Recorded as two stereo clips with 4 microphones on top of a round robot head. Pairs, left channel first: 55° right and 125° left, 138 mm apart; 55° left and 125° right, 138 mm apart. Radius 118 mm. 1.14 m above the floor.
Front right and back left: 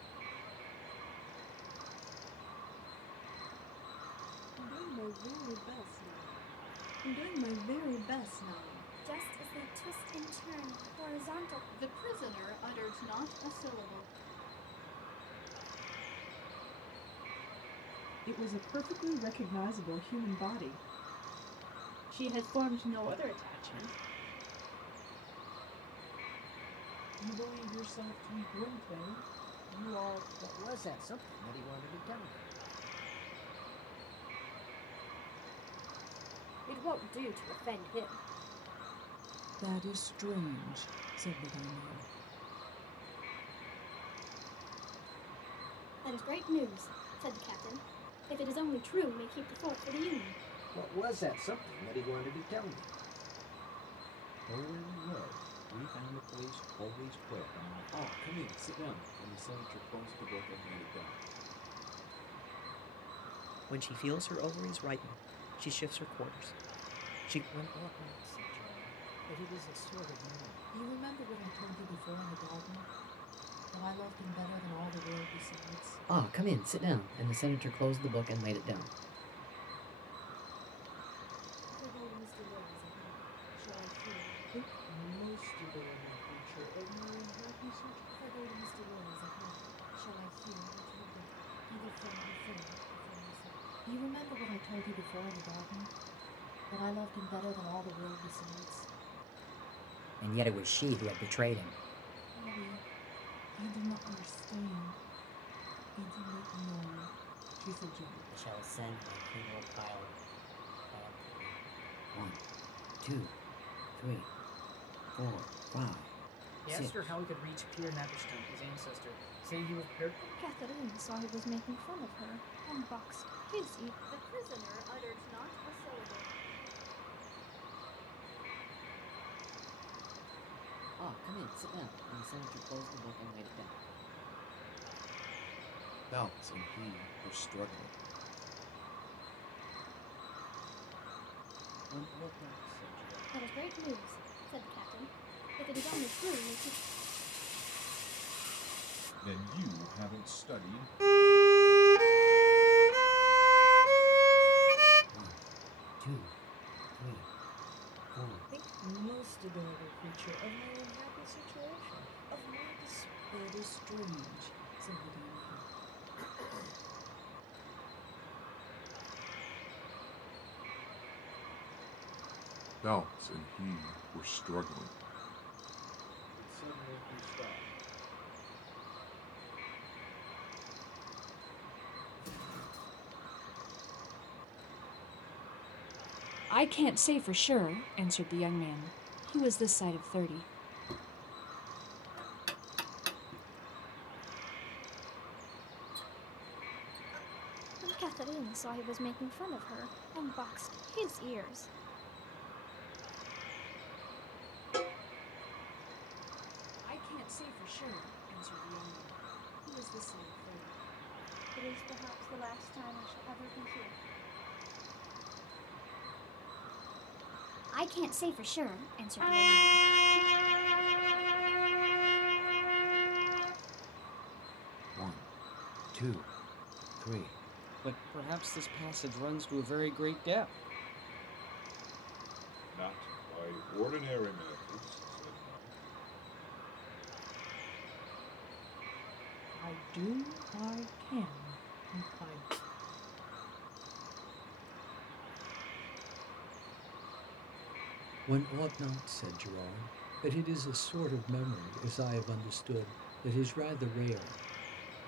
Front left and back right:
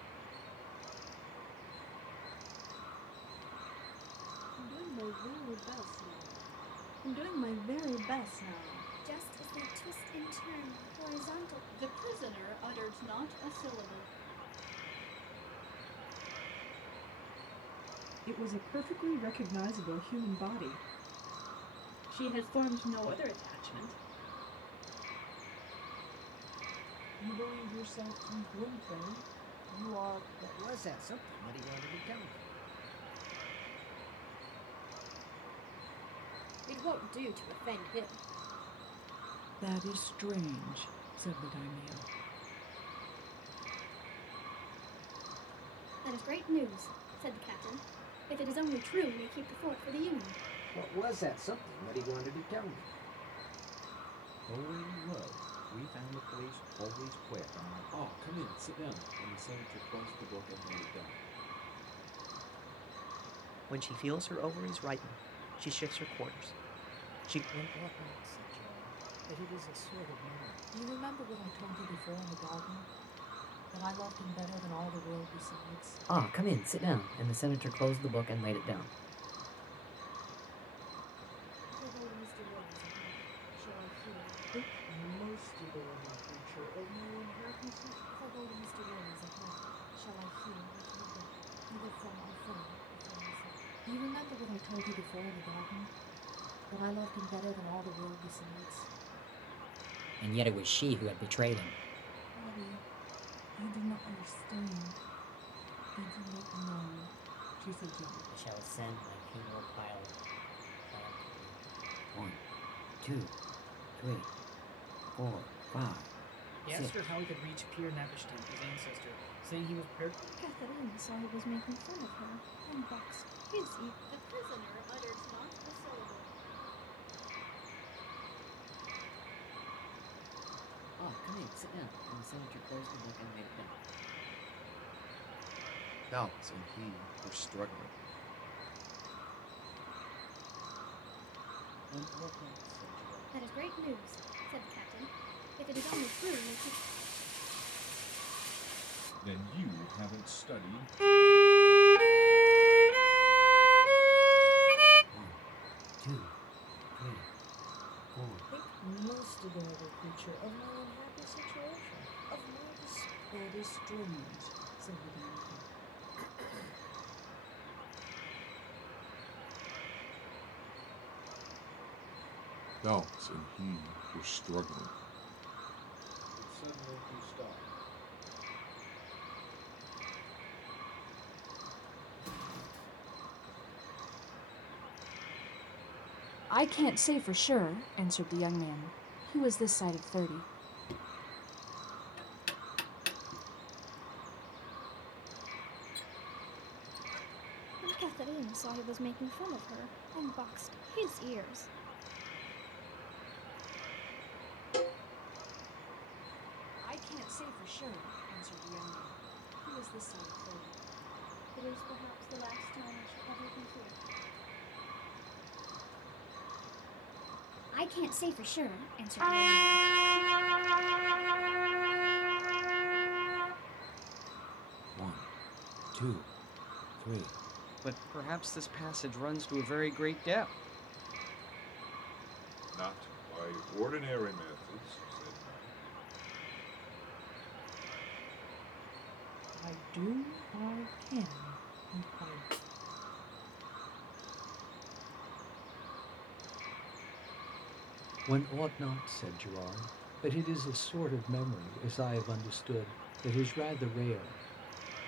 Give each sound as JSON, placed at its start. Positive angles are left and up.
{"t": 4.6, "sound": "a woman speaking", "azimuth_deg": -55, "distance_m": 2.0}
{"t": 7.0, "sound": "a woman speaking", "azimuth_deg": -40, "distance_m": 2.0}
{"t": 9.1, "sound": "a woman speaking", "azimuth_deg": 45, "distance_m": 1.3}
{"t": 11.7, "sound": "a woman speaking", "azimuth_deg": -80, "distance_m": 1.5}
{"t": 18.3, "sound": "a woman speaking", "azimuth_deg": -105, "distance_m": 1.6}
{"t": 22.1, "sound": "a woman speaking", "azimuth_deg": 80, "distance_m": 1.0}
{"t": 27.2, "sound": "a woman speaking", "azimuth_deg": -75, "distance_m": 1.0}
{"t": 30.4, "sound": "a man speaking", "azimuth_deg": -115, "distance_m": 0.6}
{"t": 36.7, "sound": "a woman speaking", "azimuth_deg": -135, "distance_m": 1.1}
{"t": 39.6, "sound": "a woman speaking", "azimuth_deg": 165, "distance_m": 0.7}
{"t": 46.0, "sound": "a woman speaking", "azimuth_deg": -105, "distance_m": 1.4}
{"t": 50.7, "sound": "a man speaking", "azimuth_deg": -5, "distance_m": 1.3}
{"t": 54.5, "sound": "a man speaking", "azimuth_deg": -60, "distance_m": 0.7}
{"t": 57.9, "sound": "a man speaking", "azimuth_deg": -80, "distance_m": 1.9}
{"t": 63.7, "sound": "a man speaking", "azimuth_deg": -40, "distance_m": 0.5}
{"t": 67.5, "sound": "a man speaking", "azimuth_deg": -90, "distance_m": 0.9}
{"t": 70.7, "sound": "a woman speaking", "azimuth_deg": -35, "distance_m": 1.4}
{"t": 76.1, "sound": "a man speaking", "azimuth_deg": 130, "distance_m": 0.9}
{"t": 81.7, "sound": "a woman speaking", "azimuth_deg": -80, "distance_m": 2.0}
{"t": 84.5, "sound": "a woman speaking", "azimuth_deg": -55, "distance_m": 2.5}
{"t": 88.1, "sound": "a woman speaking", "azimuth_deg": -70, "distance_m": 1.5}
{"t": 93.9, "sound": "a woman speaking", "azimuth_deg": -100, "distance_m": 1.7}
{"t": 100.2, "sound": "a man speaking", "azimuth_deg": -165, "distance_m": 0.7}
{"t": 102.3, "sound": "a woman speaking", "azimuth_deg": -15, "distance_m": 1.8}
{"t": 108.3, "sound": "a man speaking", "azimuth_deg": 85, "distance_m": 1.1}
{"t": 112.1, "sound": "a man speaking", "azimuth_deg": -25, "distance_m": 1.3}
{"t": 116.7, "sound": "a man speaking", "azimuth_deg": -125, "distance_m": 1.4}
{"t": 120.2, "sound": "a woman speaking", "azimuth_deg": 35, "distance_m": 0.7}
{"t": 124.0, "sound": "a woman speaking", "azimuth_deg": -160, "distance_m": 1.2}
{"t": 131.0, "sound": "a man speaking", "azimuth_deg": 65, "distance_m": 0.8}
{"t": 136.1, "sound": "a man speaking", "azimuth_deg": -40, "distance_m": 0.8}
{"t": 141.9, "sound": "a man speaking", "azimuth_deg": -100, "distance_m": 1.2}
{"t": 143.3, "sound": "a woman speaking", "azimuth_deg": -110, "distance_m": 0.9}
{"t": 145.8, "sound": "frying", "azimuth_deg": -25, "distance_m": 1.7}
{"t": 149.2, "sound": "a man speaking", "azimuth_deg": -5, "distance_m": 1.5}
{"t": 151.0, "sound": "a violin", "azimuth_deg": 170, "distance_m": 0.5}
{"t": 155.1, "sound": "a man speaking", "azimuth_deg": -25, "distance_m": 2.5}
{"t": 158.5, "sound": "a woman speaking", "azimuth_deg": 100, "distance_m": 1.0}
{"t": 163.3, "sound": "a woman speaking", "azimuth_deg": 125, "distance_m": 0.7}
{"t": 166.2, "sound": "throat clearing", "azimuth_deg": -120, "distance_m": 1.2}
{"t": 172.8, "sound": "a man speaking", "azimuth_deg": -130, "distance_m": 0.8}
{"t": 176.4, "sound": "a man speaking", "azimuth_deg": -75, "distance_m": 2.0}
{"t": 182.2, "sound": "an explosion", "azimuth_deg": -40, "distance_m": 1.4}
{"t": 186.5, "sound": "a woman speaking", "azimuth_deg": -5, "distance_m": 0.5}
{"t": 190.9, "sound": "knocking", "azimuth_deg": 55, "distance_m": 0.9}
{"t": 197.8, "sound": "a woman speaking", "azimuth_deg": -145, "distance_m": 0.5}
{"t": 204.7, "sound": "a cowbell", "azimuth_deg": 15, "distance_m": 1.1}
{"t": 206.8, "sound": "a woman speaking", "azimuth_deg": -40, "distance_m": 1.8}
{"t": 211.6, "sound": "a woman speaking", "azimuth_deg": 40, "distance_m": 1.0}
{"t": 217.7, "sound": "a woman speaking", "azimuth_deg": 35, "distance_m": 0.9}
{"t": 219.2, "sound": "a trumpet", "azimuth_deg": -50, "distance_m": 0.9}
{"t": 225.0, "sound": "a man speaking", "azimuth_deg": -155, "distance_m": 0.7}
{"t": 227.8, "sound": "a man speaking", "azimuth_deg": 140, "distance_m": 0.5}
{"t": 232.7, "sound": "a man speaking", "azimuth_deg": -30, "distance_m": 1.9}
{"t": 239.6, "sound": "a woman speaking", "azimuth_deg": -150, "distance_m": 0.8}
{"t": 242.5, "sound": "a snare drum", "azimuth_deg": 35, "distance_m": 0.7}
{"t": 248.3, "sound": "a man speaking", "azimuth_deg": 140, "distance_m": 0.6}